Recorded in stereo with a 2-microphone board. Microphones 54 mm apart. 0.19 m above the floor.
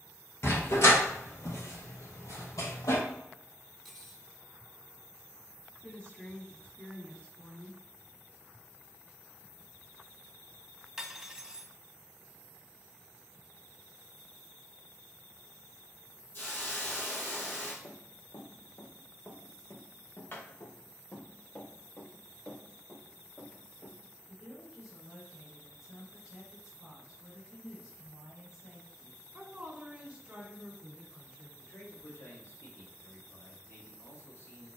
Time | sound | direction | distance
0.4 | a dog barking | 55° left (ahead or behind) | 1.5 m
3.9 | cutlery clinking | centre (ahead or behind) | 0.7 m
5.8 | a woman speaking | 20° left (ahead or behind) | 1.6 m
11.0 | cutlery clinking | 10° right (ahead or behind) | 0.5 m
16.3 | a hiss | 45° left (ahead or behind) | 2.5 m
17.8 | running footsteps | 80° left | 1.8 m
24.3 | a woman speaking | 15° right (ahead or behind) | 2 m
29.3 | a woman speaking | 25° right (ahead or behind) | 2.0 m
31.6 | a man speaking | 45° left (ahead or behind) | 2 m